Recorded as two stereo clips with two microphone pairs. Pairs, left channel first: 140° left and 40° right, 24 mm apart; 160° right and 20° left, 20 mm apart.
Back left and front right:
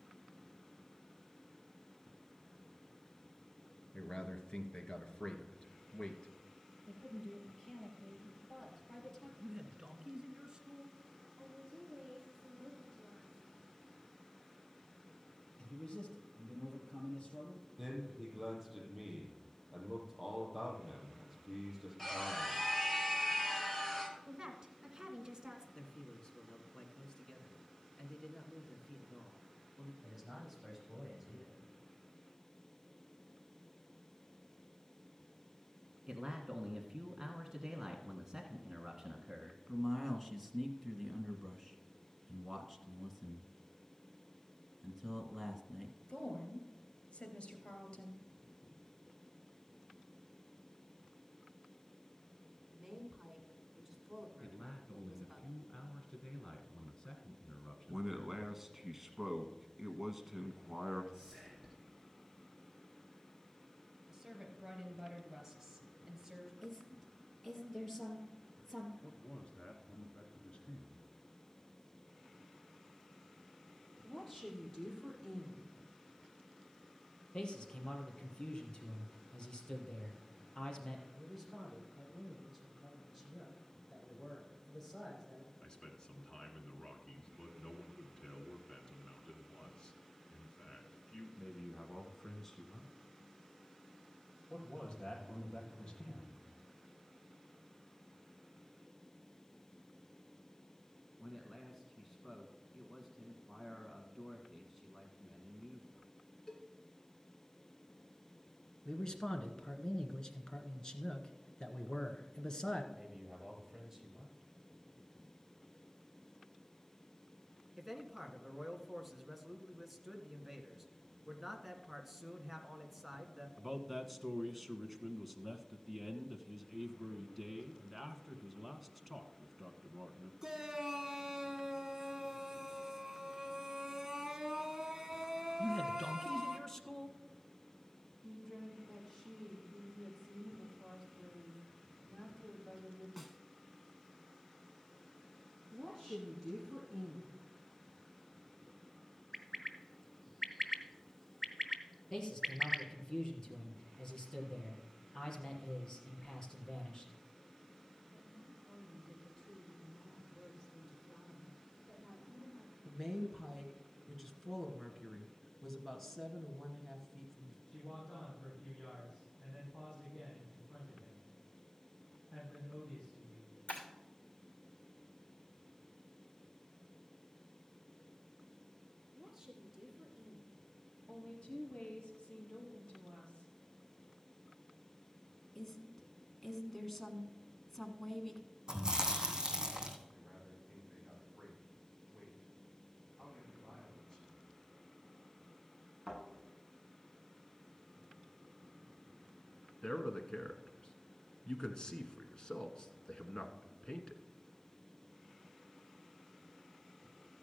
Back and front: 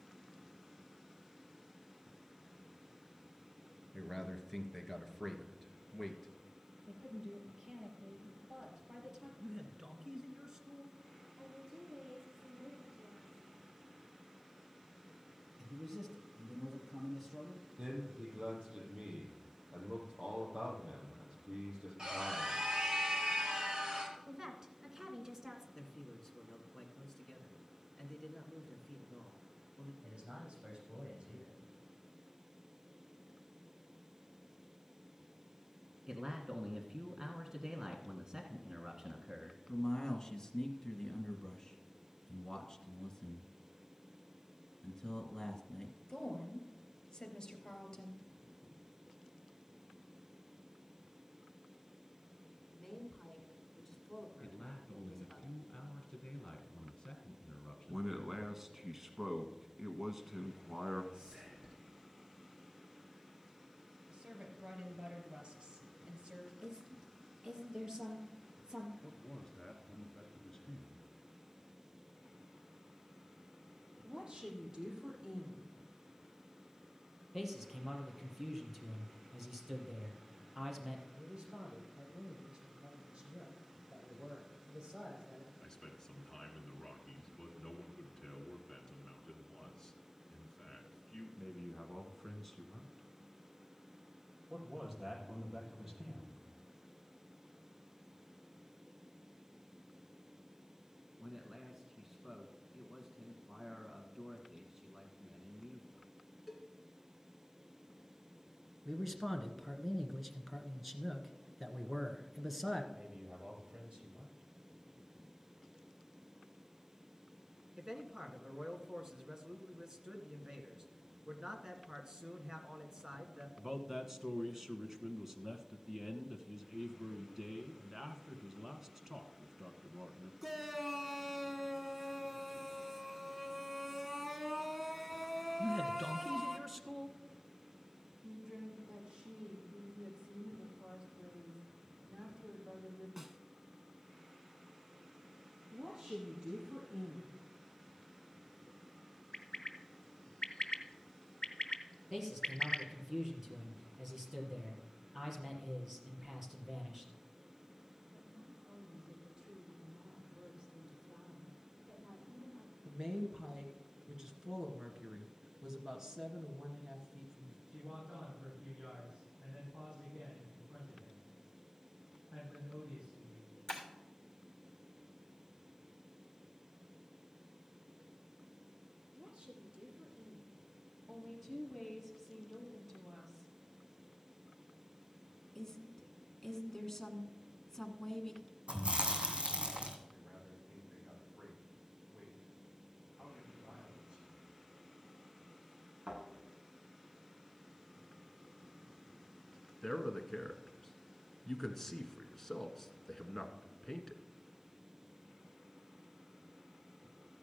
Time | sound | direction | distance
3.9 | a man speaking | 110° left | 1.8 m
6.9 | a woman speaking | 75° left | 3.5 m
9.4 | a man speaking | 15° right | 1.9 m
11.4 | a woman speaking | 60° left | 5 m
15.6 | a man speaking | 95° left | 3.5 m
17.8 | a man speaking | 35° left | 5.5 m
22.0 | a scream | 60° left | 3.5 m
24.3 | a woman speaking | 20° right | 1.7 m
25.8 | a man speaking | 130° left | 2 m
30.0 | a man speaking | 50° left | 7 m
36.1 | a man speaking | 10° left | 1.3 m
39.7 | a man speaking | 140° right | 1.4 m
46.1 | a woman speaking | 155° left | 2.5 m
52.7 | a woman speaking | 90° right | 1.7 m
54.4 | a man speaking | 175° right | 1.8 m
57.9 | a man speaking | 5° left | 1.0 m
61.1 | whispering | 50° left | 2.5 m
64.1 | a woman speaking | 35° left | 3 m
66.6 | a woman speaking | 65° left | 3.5 m
69.0 | a man speaking | 145° left | 1.5 m
74.0 | a woman speaking | 65° left | 5.5 m
77.3 | a man speaking | 95° left | 3 m
81.2 | a man speaking | 55° left | 7 m
85.6 | a man speaking | 140° left | 2.0 m
91.4 | a man speaking | 105° left | 1.1 m
94.5 | a man speaking | 90° left | 4.5 m
101.2 | a man speaking | 65° left | 1.5 m
106.5 | a cowbell | 100° left | 1.6 m
108.8 | a man speaking | 100° left | 1.5 m
112.9 | a man speaking | 40° left | 3.5 m
117.8 | a man speaking | 45° left | 1.6 m
123.6 | a man speaking | 55° left | 1.1 m
130.4 | a shout | 45° right | 1.5 m
135.6 | a man speaking | 90° left | 1.1 m
138.2 | a woman speaking | 65° left | 5.5 m
143.2 | a snare drum | 50° left | 0.8 m
145.7 | a woman speaking | 65° left | 3 m
149.3 | a bird | 135° right | 0.9 m
152.1 | a man speaking | 85° left | 3.5 m
158.1 | a woman speaking | 75° left | 7.5 m
162.8 | a woman speaking | 65° left | 2 m
167.7 | a man speaking | 75° left | 7.5 m
173.7 | breaking glass | 140° left | 3 m
179.1 | a woman speaking | 40° left | 2.5 m
181.1 | a woman speaking | 110° left | 3.5 m
185.6 | a woman speaking | 160° right | 1.2 m
188.7 | chewing | 20° left | 2 m
190.1 | a man speaking | 70° left | 7.5 m
196.1 | a thud | 75° left | 8 m
199.8 | a man speaking | 130° left | 1.4 m